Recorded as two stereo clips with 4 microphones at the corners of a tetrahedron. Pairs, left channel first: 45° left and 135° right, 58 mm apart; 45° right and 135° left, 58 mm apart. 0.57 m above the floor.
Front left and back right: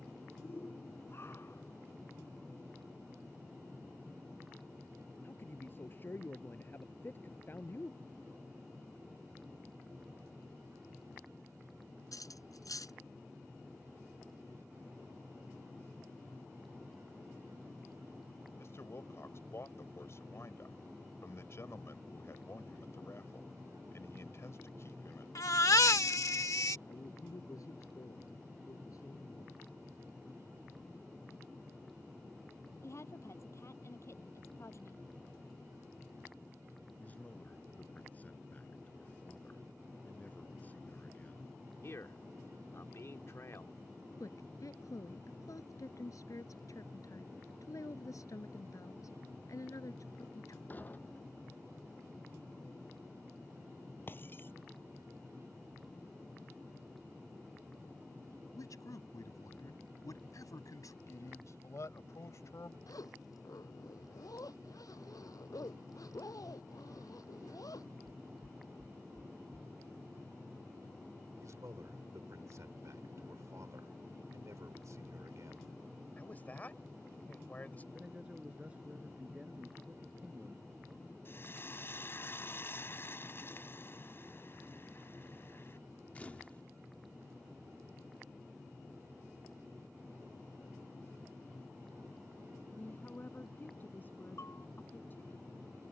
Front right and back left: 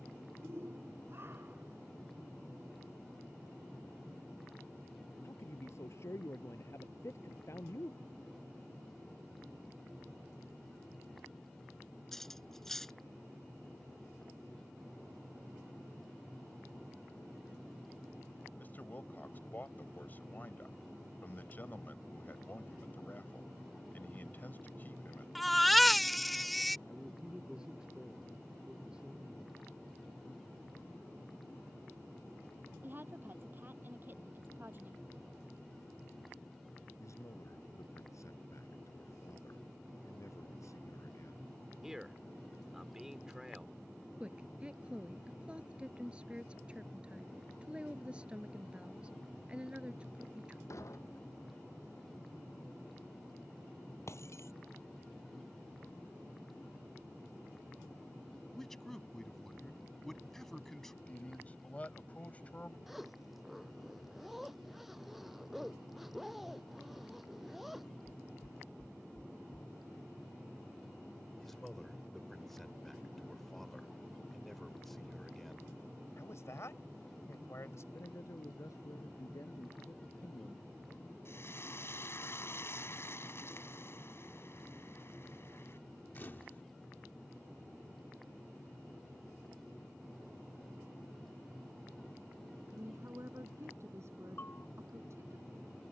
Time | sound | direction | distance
0.4 | a shout | 95° left | ?
5.2 | a man speaking | 10° right | ?
12.1 | cutlery clinking | 40° left | ?
18.6 | a man speaking | 10° left | ?
25.4 | a baby crying | 45° left | ?
26.9 | a man speaking | 60° left | ?
32.8 | a woman speaking | 80° left | ?
37.0 | a man speaking | 20° right | ?
41.8 | a man speaking | 55° left | ?
44.2 | a woman speaking | 65° left | ?
50.7 | dishes clattering | 15° right | ?
54.1 | breaking glass | 10° right | ?
58.5 | a man speaking | 40° left | ?
61.1 | a man speaking | 20° left | ?
62.9 | a zipper | 50° left | ?
68.0 | knocking | 70° right | ?
71.4 | a man speaking | 130° right | ?
76.2 | a man speaking | 15° right | ?
77.9 | a man speaking | 65° right | ?
81.2 | frying | 5° right | ?
86.2 | a camera shutter | 10° right | ?
92.7 | a woman speaking | 100° left | ?
94.4 | a bell | 5° left | ?